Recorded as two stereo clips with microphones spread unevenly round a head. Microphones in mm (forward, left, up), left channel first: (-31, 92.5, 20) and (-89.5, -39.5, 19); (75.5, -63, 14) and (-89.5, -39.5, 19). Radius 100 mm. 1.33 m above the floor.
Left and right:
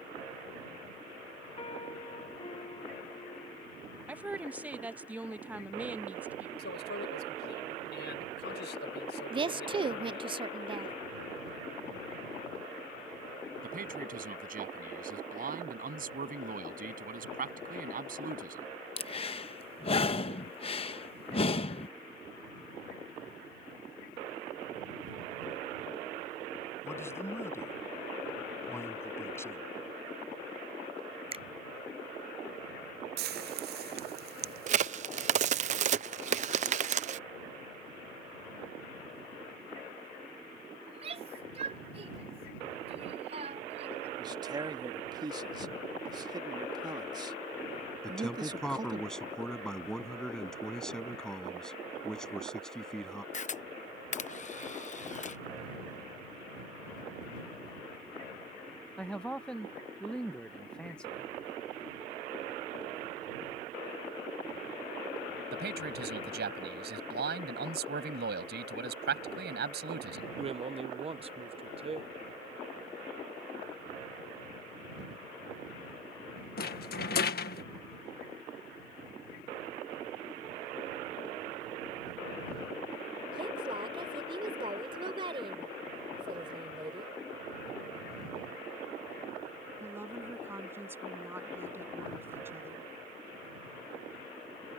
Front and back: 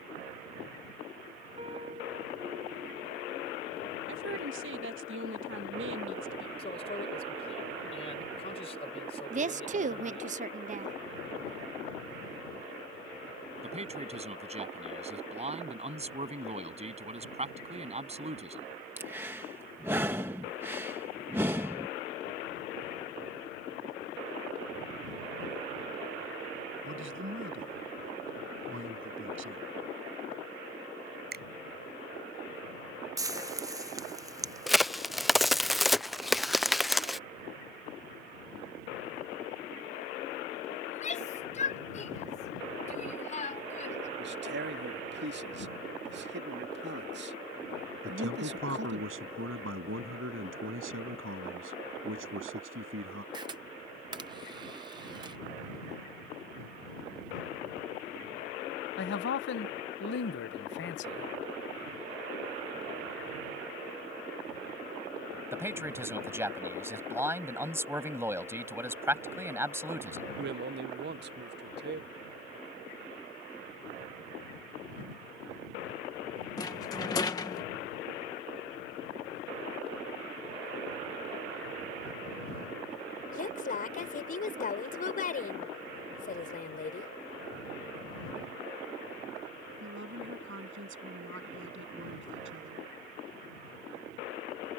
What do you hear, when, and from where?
1.6 s a piano: 110° left
4.1 s a woman speaking: 165° left
6.6 s a man speaking: 55° left
9.3 s a woman speaking: 160° right
13.6 s a man speaking: 135° right
19.0 s breathing: 95° left
26.8 s a man speaking: 140° left
31.3 s a finger snap: 165° right
33.2 s frying: 115° right
34.7 s a crack: 100° right
40.9 s a shout: 50° right
44.2 s a man speaking: 175° right
48.0 s a man speaking: 150° left
53.3 s a camera shutter: 105° left
59.0 s a man speaking: 20° right
65.5 s a man speaking: 110° right
70.4 s a man speaking: 165° right
76.6 s a rattle: 65° left
83.3 s a woman speaking: 45° right
89.8 s a woman speaking: 170° left